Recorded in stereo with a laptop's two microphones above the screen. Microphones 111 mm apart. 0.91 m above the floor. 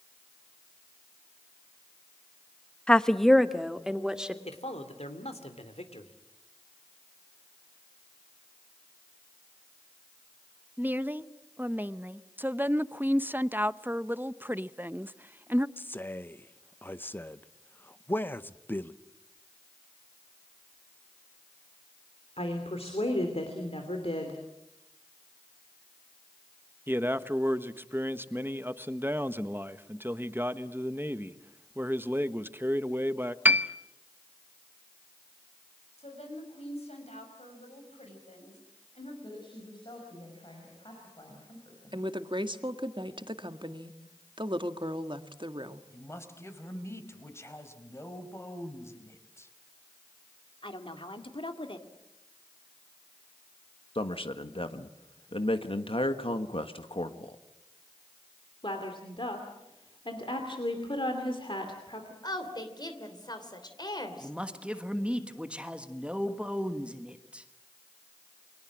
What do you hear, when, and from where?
2.9 s a woman speaking: 10° left (ahead or behind), 1.0 m; by 4.3 s 5° right (ahead or behind), 3 m
4.5 s a man speaking: 75° left (ahead or behind), 3 m
10.8 s a woman speaking: 15° right (ahead or behind), 1.2 m
12.4 s a woman speaking: 20° right (ahead or behind), 0.7 m
15.8 s a man speaking: 15° left (ahead or behind), 0.7 m
22.4 s a woman speaking: 65° left (ahead or behind), 3 m
26.9 s a man speaking: 20° right (ahead or behind), 1.2 m
33.5 s a piano: 20° right (ahead or behind), 0.8 m
36.0 s a woman speaking: 80° left, 6.5 m
39.2 s a woman speaking: 45° left (ahead or behind), 5.5 m
41.9 s a woman speaking: 50° right (ahead or behind), 1.8 m
45.9 s a man speaking: 25° left (ahead or behind), 4 m
50.6 s a woman speaking: 55° left (ahead or behind), 2.5 m
54.0 s a man speaking: 55° left (ahead or behind), 1.5 m
58.6 s a woman speaking: 50° left (ahead or behind), 2.5 m
62.2 s a woman speaking: 40° left (ahead or behind), 3 m
64.2 s a man speaking: 10° right (ahead or behind), 1.3 m